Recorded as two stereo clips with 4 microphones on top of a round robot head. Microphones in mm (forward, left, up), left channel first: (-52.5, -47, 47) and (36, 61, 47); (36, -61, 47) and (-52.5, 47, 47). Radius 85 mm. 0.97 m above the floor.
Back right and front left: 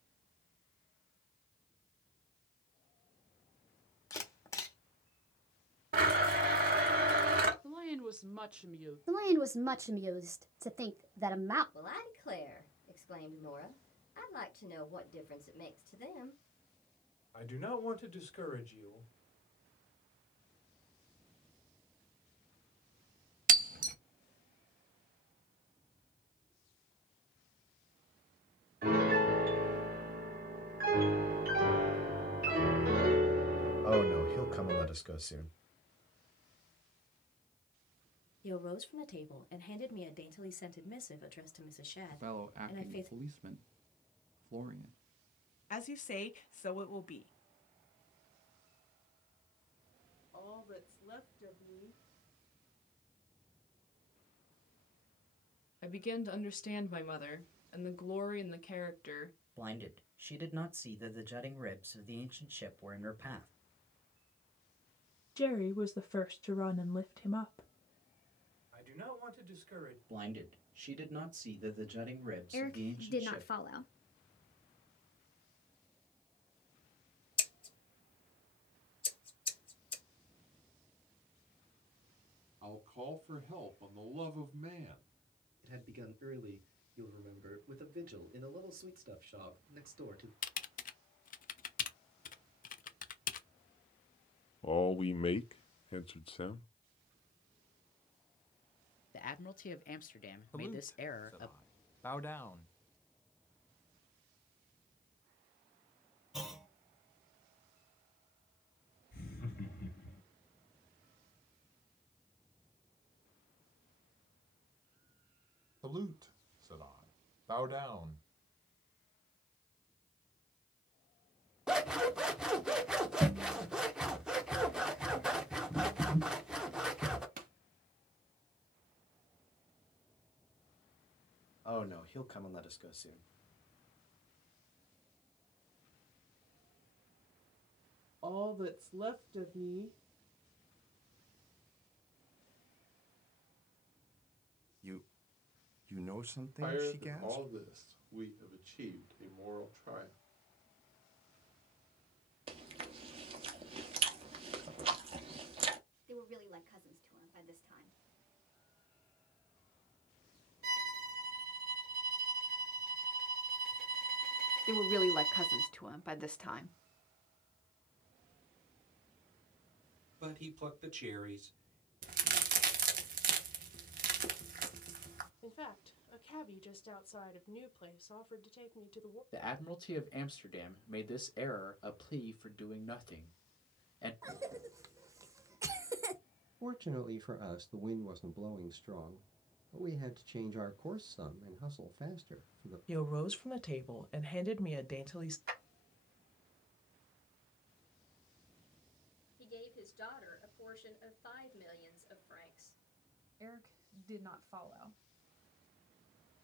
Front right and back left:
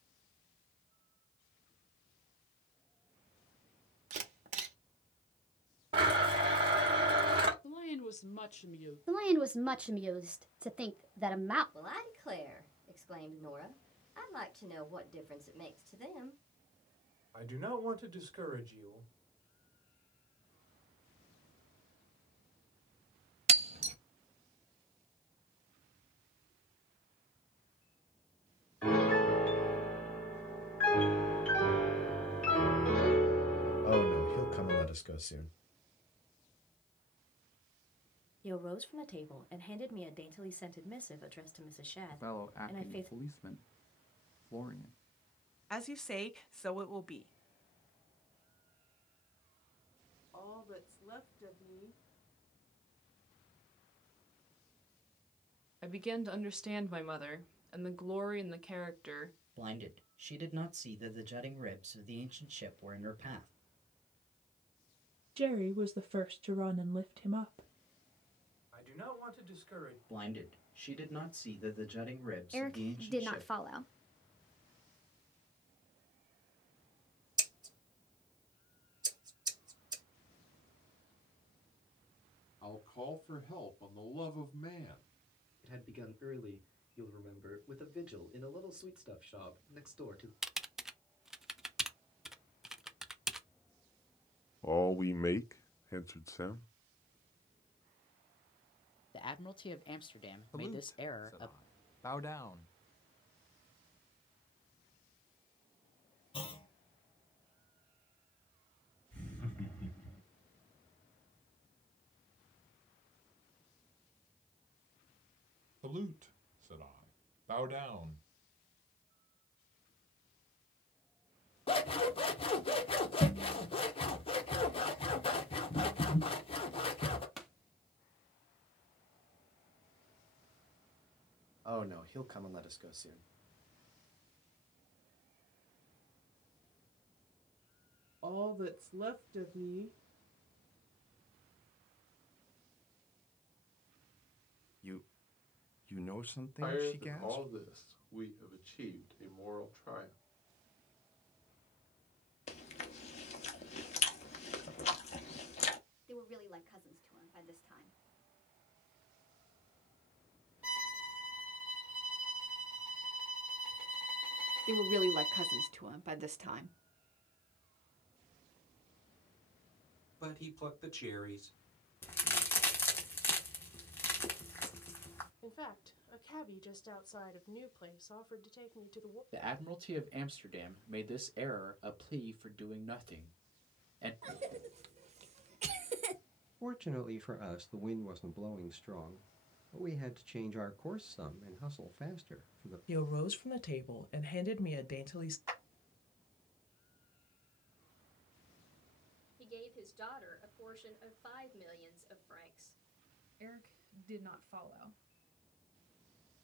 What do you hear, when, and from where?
4.1 s a camera shutter: 165° left, 0.9 m
5.9 s a blender: 70° left, 1.0 m
7.6 s a woman speaking: 30° right, 0.7 m
9.1 s a woman speaking: 60° left, 0.5 m
11.7 s a woman speaking: 140° right, 1.5 m
17.3 s a man speaking: 170° right, 1.9 m
23.5 s breaking glass: 80° left, 0.6 m
28.8 s a piano: 30° left, 2 m
33.8 s a man speaking: 40° right, 1.0 m
38.4 s a woman speaking: 130° right, 1.2 m
42.1 s a man speaking: 20° left, 0.6 m
45.7 s a woman speaking: 135° right, 0.9 m
50.3 s a woman speaking: 125° right, 1.8 m
55.8 s a woman speaking: 145° right, 1.1 m
59.6 s a man speaking: 120° left, 1.2 m
65.4 s a woman speaking: 170° left, 0.7 m
68.7 s a man speaking: 45° left, 2.5 m
70.1 s a man speaking: 30° left, 1.8 m
72.5 s a woman speaking: 140° right, 0.8 m
77.4 s scissors: 175° right, 1.5 m
82.6 s a man speaking: 10° left, 2 m
85.6 s a man speaking: 45° left, 2 m
90.4 s typing on a keyboard: 145° right, 0.6 m
94.6 s a man speaking: 110° right, 0.6 m
99.1 s a man speaking: 105° right, 0.7 m
100.5 s a man speaking: 80° right, 0.6 m
106.3 s a clunk: 35° right, 1.0 m
109.1 s laughter: 130° right, 2 m
115.8 s a man speaking: 110° left, 1.1 m
121.7 s scissors: 30° right, 0.8 m
127.4 s a pop: 40° left, 1.4 m
131.7 s a man speaking: 175° right, 1.3 m
138.2 s a woman speaking: 100° left, 0.8 m
144.8 s a man speaking: 5° left, 0.5 m
146.6 s a man speaking: 30° left, 1.9 m
152.5 s chewing: 5° right, 0.6 m
156.1 s a woman speaking: 45° left, 2 m
160.6 s a violin: 50° left, 1.8 m
164.7 s a woman speaking: 150° left, 1.0 m
170.2 s a man speaking: 15° left, 2 m
172.0 s a crack: 25° left, 0.8 m
175.4 s a woman speaking: 100° right, 1.0 m
179.3 s a man speaking: 175° left, 1.7 m
184.2 s a cough: 110° left, 0.5 m
186.6 s a man speaking: 50° left, 0.6 m
192.9 s a woman speaking: 45° right, 0.8 m
195.5 s a clap: 55° left, 2 m
199.4 s a woman speaking: 135° right, 1.7 m
203.4 s a woman speaking: 115° left, 1.1 m